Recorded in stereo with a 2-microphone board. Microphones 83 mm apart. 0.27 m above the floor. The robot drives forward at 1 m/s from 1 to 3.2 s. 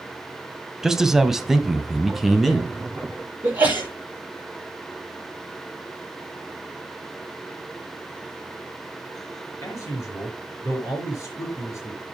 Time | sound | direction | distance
0.8 | a man speaking | 5° right (ahead or behind) | 1.2 m
3.4 | a sneeze | 20° right (ahead or behind) | 7.5 m
9.6 | a man speaking | 40° left (ahead or behind) | 5.5 m